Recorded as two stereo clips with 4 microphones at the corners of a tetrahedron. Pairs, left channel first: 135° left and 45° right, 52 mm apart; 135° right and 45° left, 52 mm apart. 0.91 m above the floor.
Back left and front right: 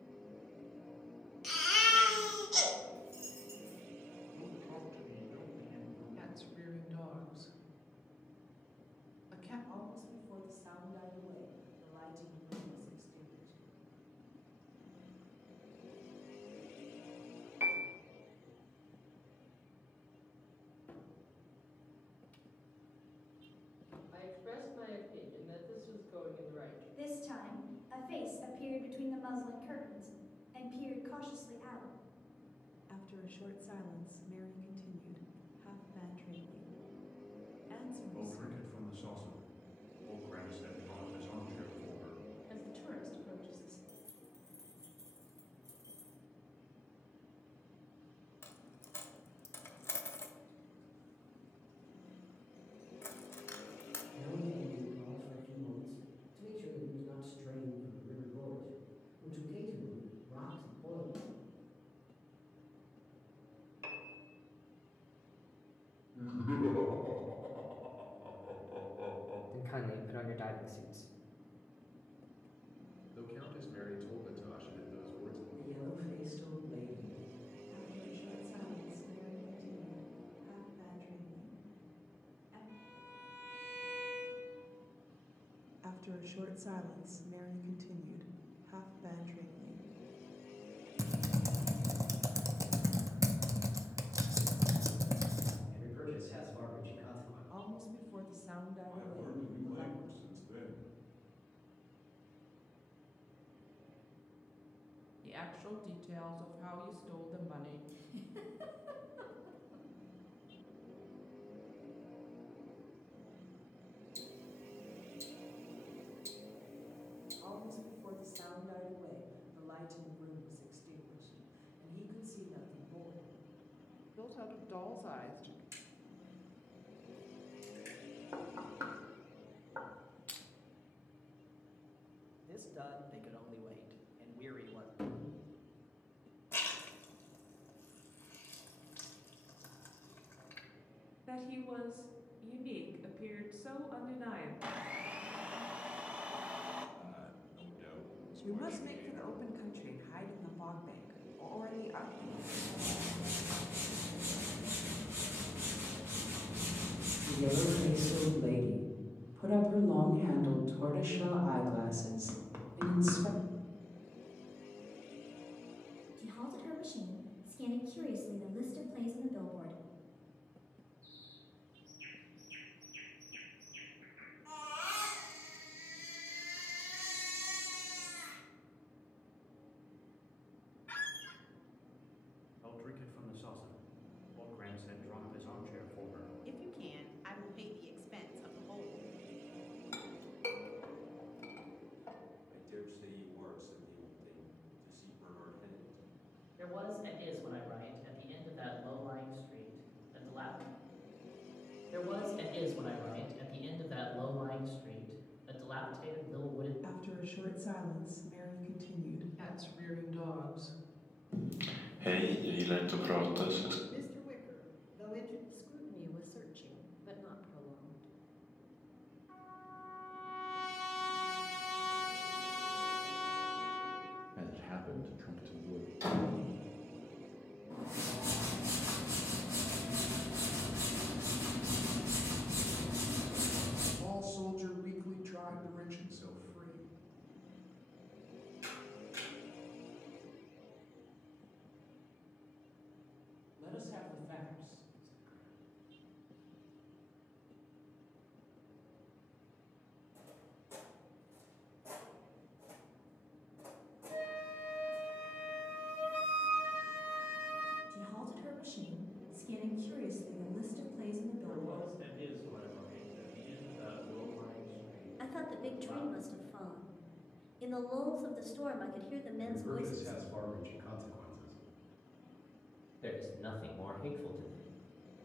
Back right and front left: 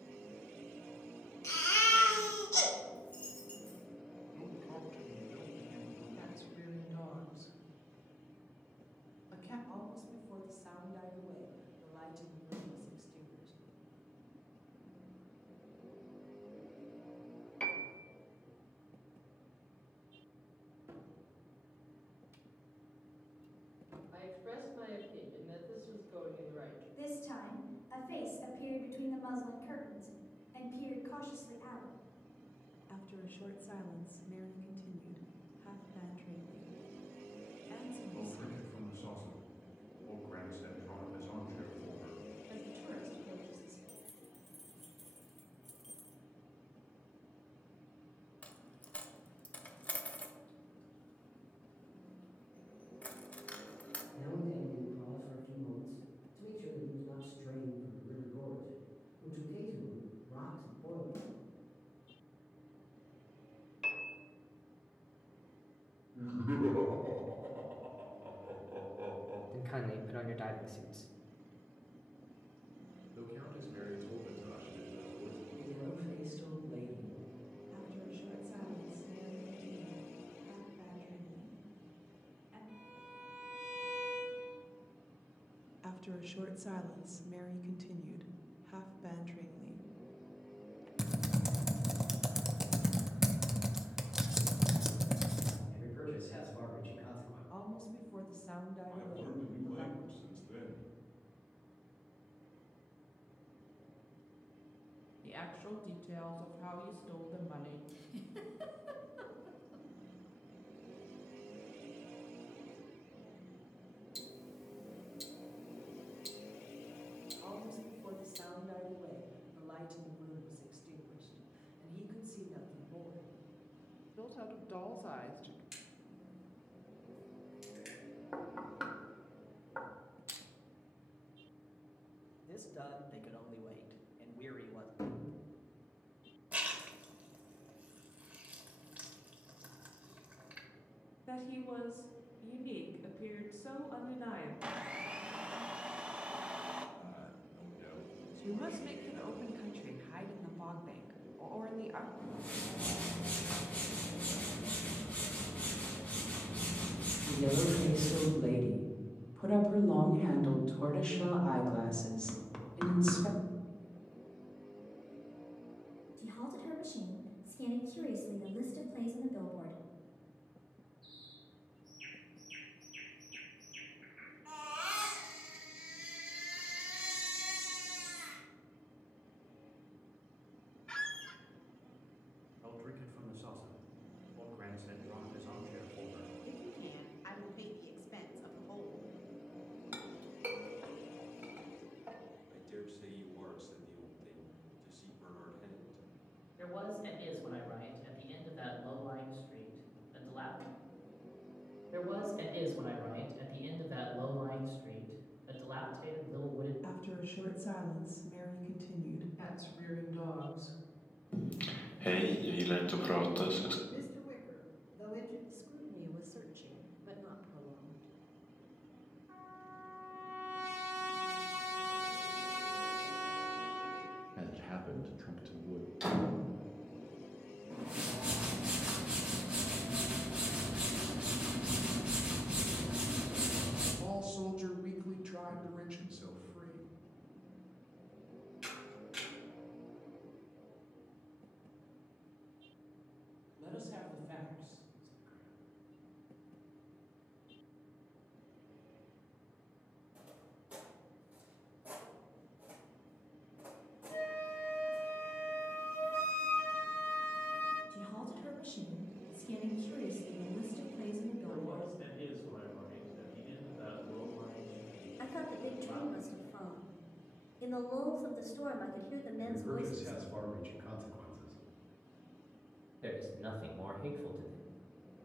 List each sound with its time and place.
1.4 s a baby crying: 135° right, 1.4 m
3.0 s a dropped coin: 75° right, 2.5 m
4.3 s a man speaking: 50° right, 1.8 m
6.2 s a woman speaking: 140° right, 1.5 m
9.7 s a woman speaking: 35° right, 1.9 m
12.5 s a snare drum: 55° left, 1.4 m
17.6 s a piano: 65° right, 0.8 m
20.9 s a cupboard door: 75° left, 0.7 m
24.1 s a woman speaking: 5° left, 3 m
27.0 s a woman speaking: 125° right, 3 m
32.9 s a woman speaking: 175° right, 0.8 m
38.1 s a man speaking: 135° right, 2.5 m
42.5 s a woman speaking: 65° left, 1.6 m
43.9 s keys jangling: 40° right, 0.9 m
48.4 s a dropped coin: 170° left, 0.6 m
54.1 s a man speaking: 135° right, 2 m
61.1 s a snare drum: 120° right, 1.6 m
63.8 s a piano: 35° right, 1.0 m
66.1 s laughter: 15° left, 2 m
69.5 s a man speaking: 155° left, 0.6 m
73.1 s a man speaking: 60° left, 2.5 m
75.5 s a woman speaking: 5° right, 2.5 m
77.7 s a woman speaking: 25° right, 2.5 m
82.7 s a violin: 35° right, 3 m
85.8 s a woman speaking: 40° right, 0.7 m
91.0 s typing on a keyboard: 35° right, 0.5 m
95.7 s a man speaking: 80° right, 3 m
97.5 s a woman speaking: 100° right, 0.7 m
98.9 s a man speaking: 70° right, 2.5 m
105.2 s a woman speaking: 120° right, 0.6 m
107.9 s a giggle: 35° right, 1.1 m
114.2 s ticking: 40° right, 0.9 m
117.4 s a woman speaking: 20° right, 1.5 m
124.1 s a woman speaking: 175° left, 0.6 m
125.7 s a crack: 35° right, 2.5 m
128.3 s knocking: 40° right, 0.9 m
130.3 s crushing: 75° left, 0.8 m
132.5 s a man speaking: 90° right, 0.8 m
135.0 s a cupboard door: 140° right, 0.6 m
136.5 s a splash: 100° left, 0.9 m
141.3 s a woman speaking: 110° right, 1.5 m
144.6 s a blender: straight ahead, 0.6 m
147.0 s a man speaking: 140° right, 0.9 m
148.4 s a woman speaking: 110° left, 0.9 m
152.2 s a whoosh: 80° right, 3 m
157.3 s a woman speaking: 65° right, 2 m
162.3 s knocking: 55° right, 0.9 m
166.2 s a woman speaking: 110° right, 2 m
171.0 s a bird: 45° right, 2.5 m
174.4 s a baby crying: 15° right, 3 m
180.9 s a squeak: 170° left, 0.6 m
182.6 s a man speaking: 80° left, 0.8 m
186.4 s a woman speaking: 130° right, 0.9 m
189.9 s a clink: 95° left, 0.9 m
192.5 s a man speaking: 40° right, 1.6 m
196.6 s a man speaking: 80° right, 3 m
200.6 s a snare drum: 60° left, 1.9 m
201.9 s a man speaking: 50° left, 2.5 m
206.8 s a woman speaking: 160° right, 1.5 m
209.4 s a woman speaking: 140° right, 2.5 m
211.3 s singing: 80° right, 1.1 m
213.9 s a woman speaking: 145° right, 3 m
215.5 s a woman speaking: 75° left, 0.9 m
219.3 s a trumpet: 55° left, 1.4 m
224.4 s a man speaking: 20° right, 0.6 m
226.0 s a door slam: 35° right, 2.5 m
227.7 s a whoosh: 20° right, 3 m
234.0 s a man speaking: 20° right, 1.0 m
238.6 s a camera shutter: 35° right, 3 m
243.6 s a man speaking: 10° right, 3 m
250.2 s footsteps: 20° right, 1.7 m; by 255.1 s 5° right, 4 m
254.1 s a flute: 95° right, 3 m
257.9 s a woman speaking: 80° right, 1.3 m
261.5 s a man speaking: 90° right, 2 m
265.2 s a woman speaking: 140° right, 1.2 m
269.4 s a man speaking: 15° right, 3 m
273.0 s a man speaking: 90° left, 1.1 m